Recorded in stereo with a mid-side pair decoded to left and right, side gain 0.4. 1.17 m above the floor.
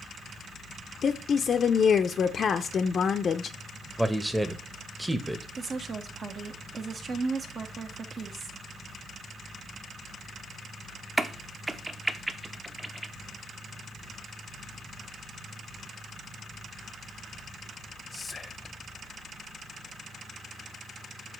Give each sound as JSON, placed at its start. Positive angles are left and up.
{"t": 1.0, "sound": "a woman speaking", "azimuth_deg": 55, "distance_m": 0.6}
{"t": 4.0, "sound": "a man speaking", "azimuth_deg": -10, "distance_m": 1.1}
{"t": 5.6, "sound": "a woman speaking", "azimuth_deg": -50, "distance_m": 1.2}
{"t": 11.2, "sound": "a crack", "azimuth_deg": -15, "distance_m": 0.8}
{"t": 18.1, "sound": "whispering", "azimuth_deg": 35, "distance_m": 0.7}